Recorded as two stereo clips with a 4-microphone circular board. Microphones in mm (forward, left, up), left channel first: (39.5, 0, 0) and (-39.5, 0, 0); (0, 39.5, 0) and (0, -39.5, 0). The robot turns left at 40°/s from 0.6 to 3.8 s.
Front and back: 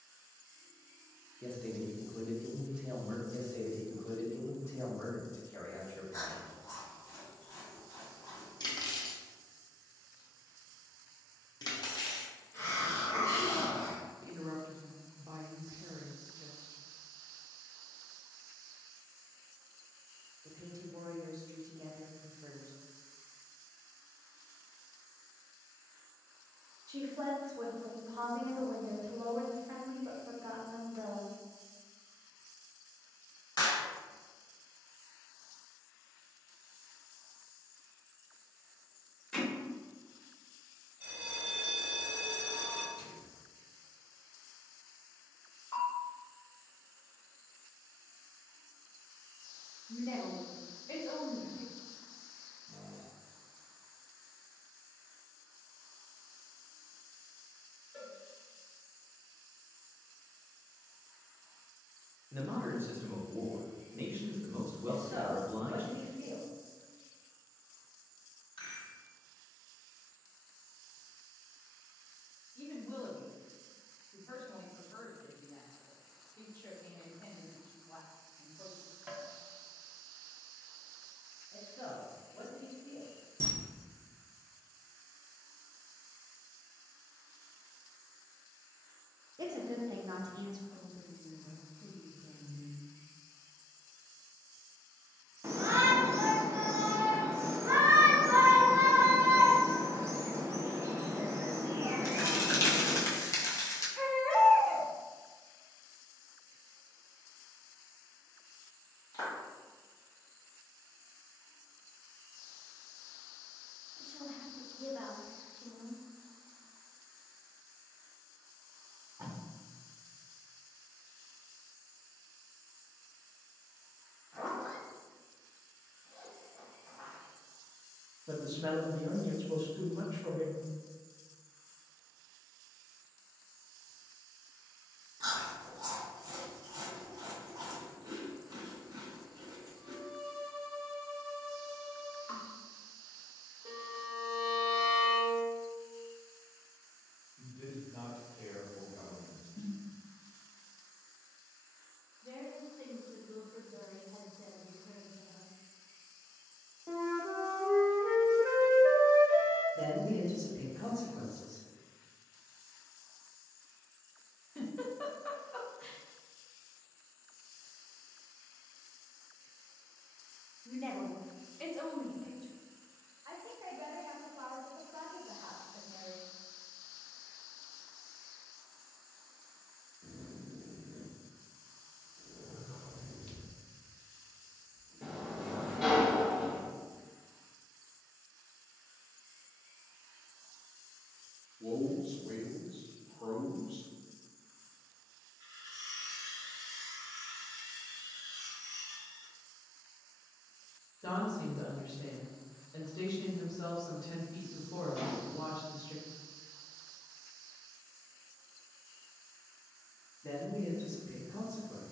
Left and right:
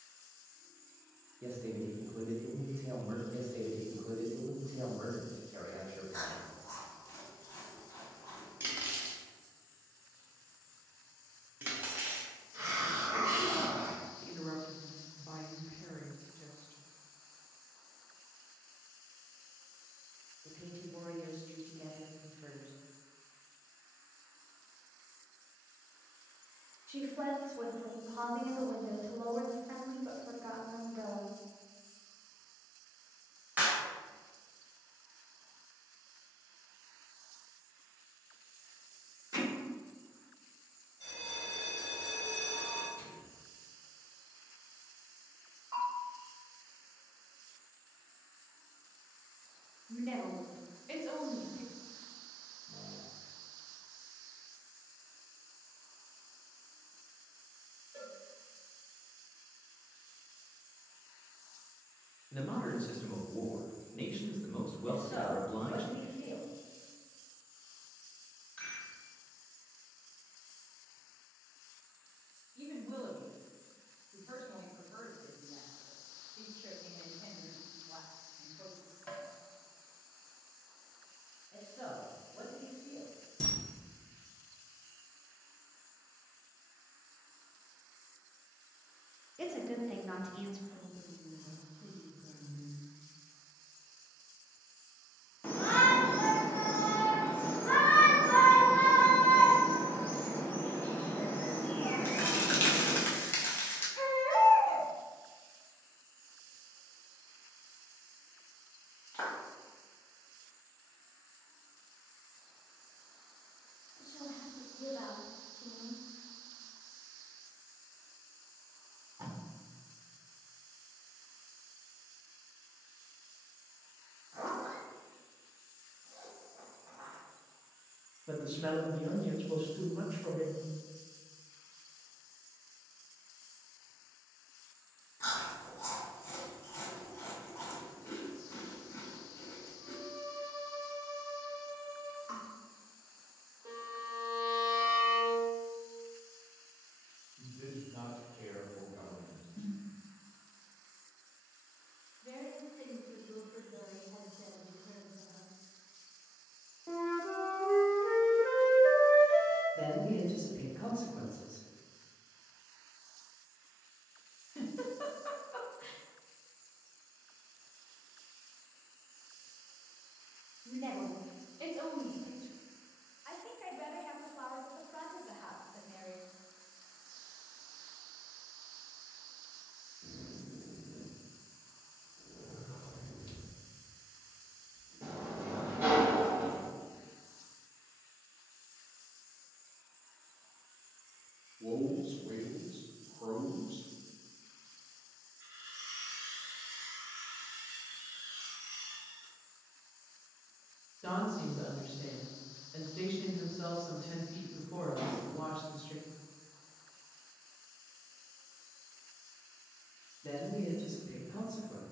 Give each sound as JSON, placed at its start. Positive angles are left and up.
{"t": 1.4, "sound": "a man speaking", "azimuth_deg": -60, "distance_m": 0.5}
{"t": 3.3, "sound": "a man speaking", "azimuth_deg": -40, "distance_m": 1.3}
{"t": 6.1, "sound": "chewing", "azimuth_deg": 45, "distance_m": 1.2}
{"t": 8.6, "sound": "cutlery clinking", "azimuth_deg": -25, "distance_m": 0.5}
{"t": 12.5, "sound": "a hiss", "azimuth_deg": -45, "distance_m": 0.6}
{"t": 14.2, "sound": "a woman speaking", "azimuth_deg": 150, "distance_m": 0.6}
{"t": 20.4, "sound": "a woman speaking", "azimuth_deg": -155, "distance_m": 0.6}
{"t": 26.9, "sound": "a woman speaking", "azimuth_deg": -145, "distance_m": 0.8}
{"t": 33.6, "sound": "a clap", "azimuth_deg": -20, "distance_m": 1.0}
{"t": 39.3, "sound": "hammering", "azimuth_deg": -80, "distance_m": 0.9}
{"t": 41.0, "sound": "a bell", "azimuth_deg": 115, "distance_m": 1.0}
{"t": 43.0, "sound": "a microwave", "azimuth_deg": 35, "distance_m": 1.4}
{"t": 45.7, "sound": "a bell", "azimuth_deg": -60, "distance_m": 1.3}
{"t": 49.9, "sound": "a woman speaking", "azimuth_deg": -5, "distance_m": 0.7}
{"t": 52.7, "sound": "a squeak", "azimuth_deg": -80, "distance_m": 1.2}
{"t": 57.9, "sound": "a cowbell", "azimuth_deg": -95, "distance_m": 1.0}
{"t": 62.3, "sound": "a man speaking", "azimuth_deg": 150, "distance_m": 0.6}
{"t": 64.8, "sound": "a man speaking", "azimuth_deg": 145, "distance_m": 0.8}
{"t": 68.6, "sound": "a rattle", "azimuth_deg": 20, "distance_m": 1.1}
{"t": 72.5, "sound": "a woman speaking", "azimuth_deg": -60, "distance_m": 1.3}
{"t": 79.1, "sound": "tapping", "azimuth_deg": 135, "distance_m": 0.6}
{"t": 81.5, "sound": "a man speaking", "azimuth_deg": 20, "distance_m": 0.8}
{"t": 83.4, "sound": "a camera shutter", "azimuth_deg": 165, "distance_m": 0.7}
{"t": 89.4, "sound": "a woman speaking", "azimuth_deg": -175, "distance_m": 0.5}
{"t": 90.7, "sound": "a woman speaking", "azimuth_deg": 30, "distance_m": 1.5}
{"t": 95.4, "sound": "a shout", "azimuth_deg": 145, "distance_m": 0.6}
{"t": 102.0, "sound": "a crack", "azimuth_deg": 35, "distance_m": 0.6}
{"t": 104.0, "sound": "a baby crying", "azimuth_deg": 80, "distance_m": 0.5}
{"t": 109.1, "sound": "a clap", "azimuth_deg": 30, "distance_m": 1.4}
{"t": 114.0, "sound": "a woman speaking", "azimuth_deg": 100, "distance_m": 0.7}
{"t": 119.2, "sound": "tape being pulled", "azimuth_deg": -130, "distance_m": 0.9}
{"t": 124.3, "sound": "a zipper", "azimuth_deg": -80, "distance_m": 0.9}
{"t": 128.3, "sound": "a woman speaking", "azimuth_deg": -160, "distance_m": 0.9}
{"t": 135.2, "sound": "chewing", "azimuth_deg": 145, "distance_m": 0.5}
{"t": 139.8, "sound": "a violin", "azimuth_deg": -110, "distance_m": 0.8}
{"t": 142.3, "sound": "crushing", "azimuth_deg": -65, "distance_m": 0.8}
{"t": 143.7, "sound": "a violin", "azimuth_deg": -140, "distance_m": 0.8}
{"t": 147.4, "sound": "a man speaking", "azimuth_deg": -40, "distance_m": 1.2}
{"t": 149.6, "sound": "a snare drum", "azimuth_deg": 30, "distance_m": 0.7}
{"t": 152.2, "sound": "a woman speaking", "azimuth_deg": 35, "distance_m": 1.4}
{"t": 156.9, "sound": "a flute", "azimuth_deg": 150, "distance_m": 0.5}
{"t": 159.8, "sound": "a man speaking", "azimuth_deg": 25, "distance_m": 1.5}
{"t": 164.6, "sound": "a giggle", "azimuth_deg": 50, "distance_m": 0.5}
{"t": 170.7, "sound": "a woman speaking", "azimuth_deg": -85, "distance_m": 0.8}
{"t": 173.2, "sound": "a woman speaking", "azimuth_deg": 170, "distance_m": 0.6}
{"t": 180.0, "sound": "a zipper", "azimuth_deg": 75, "distance_m": 0.9}
{"t": 185.0, "sound": "a sliding door", "azimuth_deg": -105, "distance_m": 0.6}
{"t": 191.6, "sound": "a man speaking", "azimuth_deg": -85, "distance_m": 0.7}
{"t": 195.4, "sound": "cutlery clinking", "azimuth_deg": -140, "distance_m": 1.1}
{"t": 201.0, "sound": "a woman speaking", "azimuth_deg": 15, "distance_m": 1.0}
{"t": 204.9, "sound": "a gunshot", "azimuth_deg": 80, "distance_m": 1.0}
{"t": 210.2, "sound": "a man speaking", "azimuth_deg": 55, "distance_m": 1.1}